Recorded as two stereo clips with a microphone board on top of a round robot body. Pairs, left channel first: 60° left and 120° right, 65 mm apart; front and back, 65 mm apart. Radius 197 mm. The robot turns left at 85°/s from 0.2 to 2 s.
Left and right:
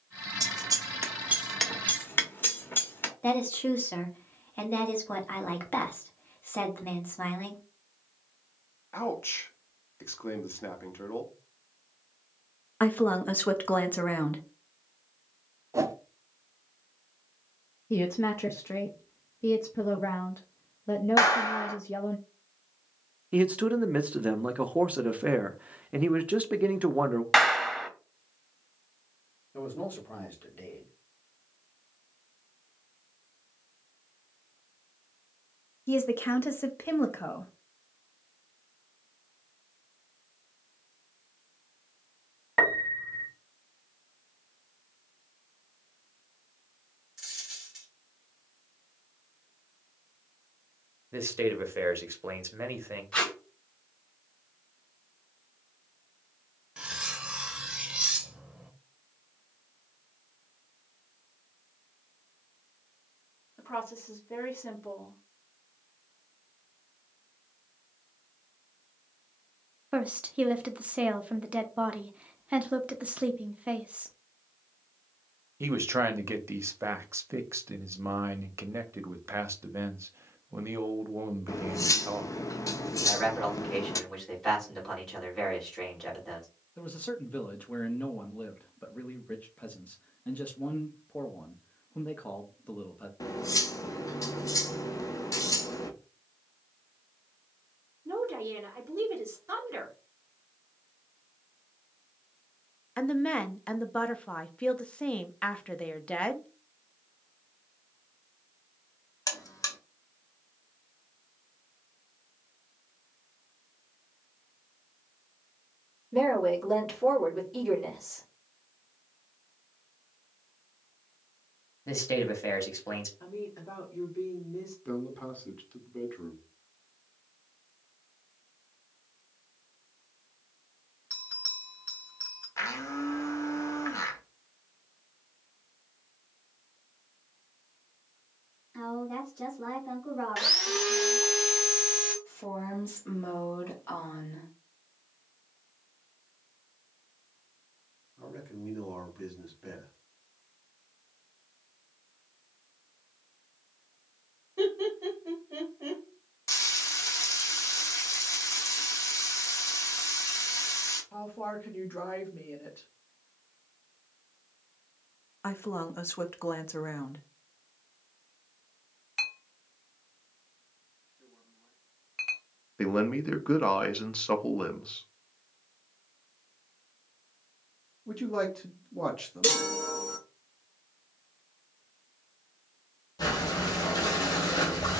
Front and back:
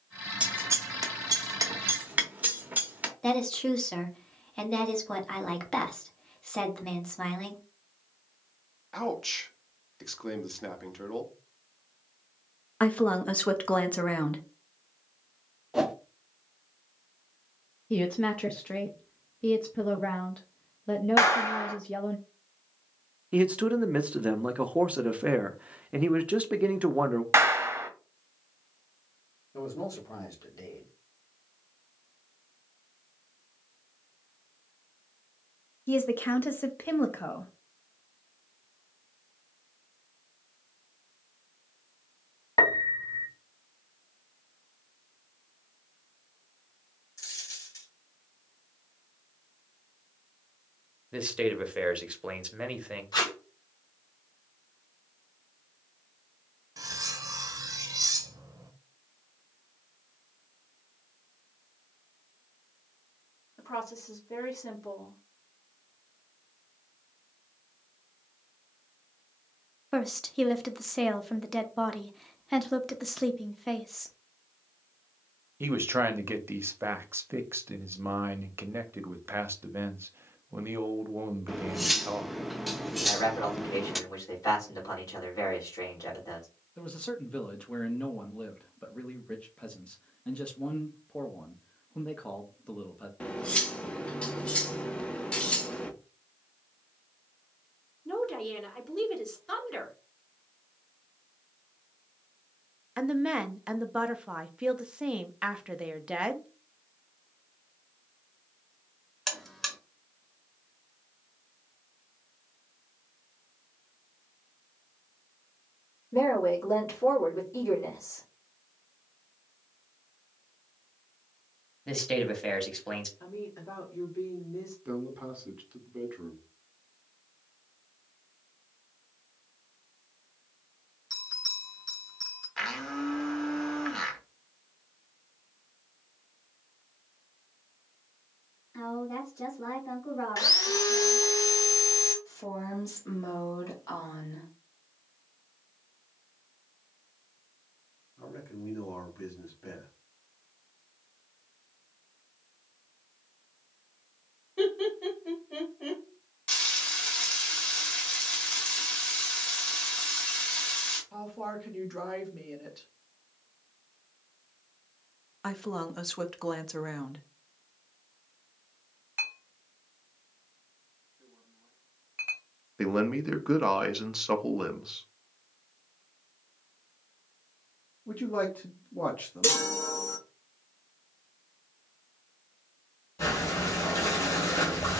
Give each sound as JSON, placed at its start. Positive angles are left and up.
{"t": 0.4, "sound": "scissors", "azimuth_deg": -110, "distance_m": 0.9}
{"t": 3.2, "sound": "a woman speaking", "azimuth_deg": 65, "distance_m": 1.4}
{"t": 8.9, "sound": "a man speaking", "azimuth_deg": 85, "distance_m": 1.1}
{"t": 12.8, "sound": "a woman speaking", "azimuth_deg": 40, "distance_m": 0.9}
{"t": 15.7, "sound": "a whoosh", "azimuth_deg": -100, "distance_m": 0.6}
{"t": 17.9, "sound": "a woman speaking", "azimuth_deg": 65, "distance_m": 0.8}
{"t": 21.2, "sound": "a clap", "azimuth_deg": 40, "distance_m": 1.3}
{"t": 23.3, "sound": "a man speaking", "azimuth_deg": -145, "distance_m": 0.8}
{"t": 27.3, "sound": "a clap", "azimuth_deg": 140, "distance_m": 1.5}
{"t": 29.5, "sound": "a man speaking", "azimuth_deg": 5, "distance_m": 2.0}
{"t": 35.9, "sound": "a woman speaking", "azimuth_deg": 35, "distance_m": 0.9}
{"t": 42.6, "sound": "a piano", "azimuth_deg": -20, "distance_m": 0.9}
{"t": 47.2, "sound": "a dropped coin", "azimuth_deg": -35, "distance_m": 2.5}
{"t": 51.1, "sound": "a man speaking", "azimuth_deg": -115, "distance_m": 1.0}
{"t": 53.1, "sound": "tape being pulled", "azimuth_deg": -15, "distance_m": 1.2}
{"t": 56.8, "sound": "cutlery clinking", "azimuth_deg": 165, "distance_m": 0.8}
{"t": 63.6, "sound": "a woman speaking", "azimuth_deg": 10, "distance_m": 1.6}
{"t": 69.9, "sound": "a woman speaking", "azimuth_deg": -90, "distance_m": 0.9}
{"t": 75.6, "sound": "a man speaking", "azimuth_deg": -145, "distance_m": 0.9}
{"t": 81.5, "sound": "cutlery clinking", "azimuth_deg": 90, "distance_m": 0.5}
{"t": 83.0, "sound": "a man speaking", "azimuth_deg": -25, "distance_m": 2.5}
{"t": 86.8, "sound": "a man speaking", "azimuth_deg": 40, "distance_m": 1.0}
{"t": 93.2, "sound": "cutlery clinking", "azimuth_deg": 70, "distance_m": 0.9}
{"t": 98.0, "sound": "a woman speaking", "azimuth_deg": -80, "distance_m": 2.5}
{"t": 103.0, "sound": "a woman speaking", "azimuth_deg": 115, "distance_m": 0.8}
{"t": 109.3, "sound": "a buzzer", "azimuth_deg": 85, "distance_m": 1.1}
{"t": 116.1, "sound": "a woman speaking", "azimuth_deg": -30, "distance_m": 1.9}
{"t": 121.9, "sound": "a man speaking", "azimuth_deg": 80, "distance_m": 1.5}
{"t": 123.2, "sound": "a woman speaking", "azimuth_deg": 35, "distance_m": 1.7}
{"t": 124.8, "sound": "a man speaking", "azimuth_deg": 120, "distance_m": 1.5}
{"t": 131.1, "sound": "a bell", "azimuth_deg": 0, "distance_m": 2.5}
{"t": 132.6, "sound": "a blender", "azimuth_deg": 75, "distance_m": 1.2}
{"t": 138.7, "sound": "a woman speaking", "azimuth_deg": -15, "distance_m": 2.5}
{"t": 140.4, "sound": "sawing", "azimuth_deg": -35, "distance_m": 0.5}
{"t": 142.2, "sound": "a woman speaking", "azimuth_deg": 10, "distance_m": 2.0}
{"t": 148.2, "sound": "a man speaking", "azimuth_deg": -40, "distance_m": 2.5}
{"t": 154.6, "sound": "laughter", "azimuth_deg": -85, "distance_m": 1.4}
{"t": 156.5, "sound": "frying", "azimuth_deg": 65, "distance_m": 1.5}
{"t": 161.1, "sound": "a woman speaking", "azimuth_deg": 90, "distance_m": 1.3}
{"t": 165.4, "sound": "a woman speaking", "azimuth_deg": 80, "distance_m": 0.8}
{"t": 169.2, "sound": "a clink", "azimuth_deg": 145, "distance_m": 0.9}
{"t": 172.8, "sound": "a man speaking", "azimuth_deg": 105, "distance_m": 0.9}
{"t": 178.1, "sound": "a man speaking", "azimuth_deg": -10, "distance_m": 1.2}
{"t": 179.4, "sound": "a chime", "azimuth_deg": 10, "distance_m": 1.5}
{"t": 183.2, "sound": "breathing", "azimuth_deg": 45, "distance_m": 1.4}